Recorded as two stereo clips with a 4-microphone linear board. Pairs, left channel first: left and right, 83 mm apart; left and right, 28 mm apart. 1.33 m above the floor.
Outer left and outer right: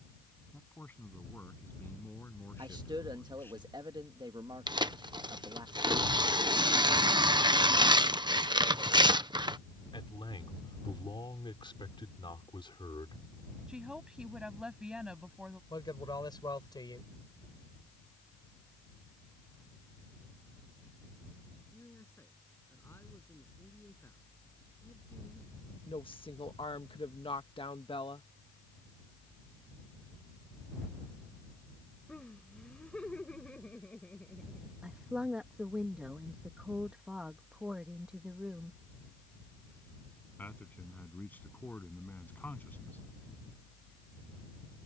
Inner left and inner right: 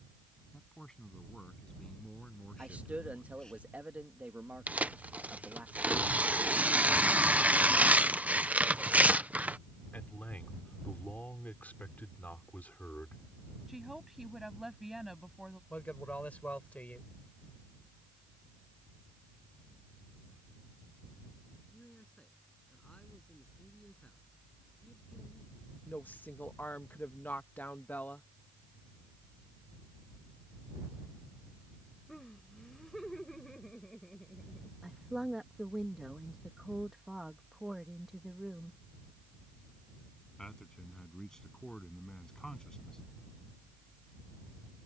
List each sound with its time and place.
0.5 s a man speaking: 25° left (ahead or behind)
2.6 s a man speaking: 55° right (ahead or behind)
4.7 s tearing paper: 60° right (ahead or behind)
9.9 s a man speaking: 65° left (ahead or behind)
13.7 s a woman speaking: 10° right (ahead or behind)
15.7 s a man speaking: 55° left (ahead or behind)
21.7 s a man speaking: 30° left (ahead or behind)
25.9 s a woman speaking: 80° left
32.1 s laughter: 10° left (ahead or behind)
34.8 s a woman speaking: 10° right (ahead or behind)
40.4 s a man speaking: 20° left (ahead or behind)